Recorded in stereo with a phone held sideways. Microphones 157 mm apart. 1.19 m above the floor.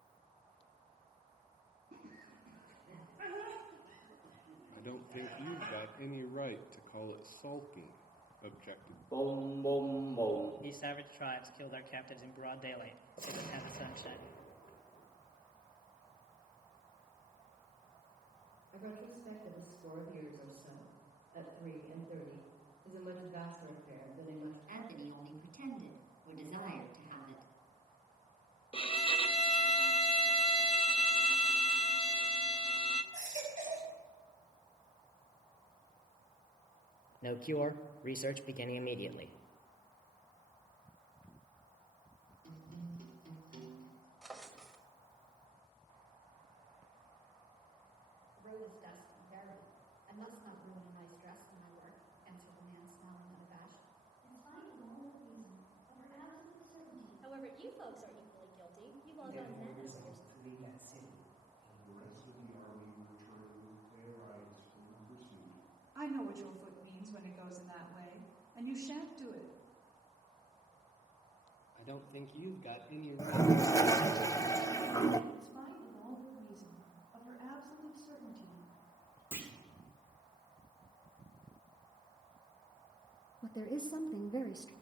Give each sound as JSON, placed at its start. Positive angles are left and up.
{"t": 1.9, "sound": "laughter", "side_deg": -70, "distance_m": 2.5}
{"t": 4.7, "sound": "a man speaking", "side_deg": 65, "distance_m": 0.6}
{"t": 9.1, "sound": "singing", "side_deg": 20, "distance_m": 1.6}
{"t": 10.6, "sound": "a man speaking", "side_deg": 70, "distance_m": 0.7}
{"t": 13.2, "sound": "an explosion", "side_deg": 70, "distance_m": 1.4}
{"t": 18.7, "sound": "a woman speaking", "side_deg": -75, "distance_m": 4.0}
{"t": 24.7, "sound": "a woman speaking", "side_deg": -75, "distance_m": 2.5}
{"t": 28.7, "sound": "a violin", "side_deg": 40, "distance_m": 0.6}
{"t": 33.1, "sound": "a baby crying", "side_deg": -55, "distance_m": 6.0}
{"t": 37.2, "sound": "a man speaking", "side_deg": 65, "distance_m": 0.6}
{"t": 42.4, "sound": "a guitar", "side_deg": -65, "distance_m": 4.0}
{"t": 44.2, "sound": "a drawer", "side_deg": 0, "distance_m": 1.3}
{"t": 48.4, "sound": "a woman speaking", "side_deg": -75, "distance_m": 4.5}
{"t": 54.2, "sound": "a woman speaking", "side_deg": 10, "distance_m": 4.0}
{"t": 57.2, "sound": "a woman speaking", "side_deg": 0, "distance_m": 3.0}
{"t": 59.2, "sound": "a man speaking", "side_deg": -40, "distance_m": 7.5}
{"t": 61.8, "sound": "a man speaking", "side_deg": -35, "distance_m": 7.5}
{"t": 66.0, "sound": "a woman speaking", "side_deg": -25, "distance_m": 2.5}
{"t": 71.8, "sound": "a man speaking", "side_deg": 50, "distance_m": 0.9}
{"t": 73.2, "sound": "a toilet flushing", "side_deg": 25, "distance_m": 0.6}
{"t": 75.3, "sound": "a woman speaking", "side_deg": -25, "distance_m": 7.0}
{"t": 79.3, "sound": "a clunk", "side_deg": -15, "distance_m": 1.6}
{"t": 83.4, "sound": "a woman speaking", "side_deg": 25, "distance_m": 0.7}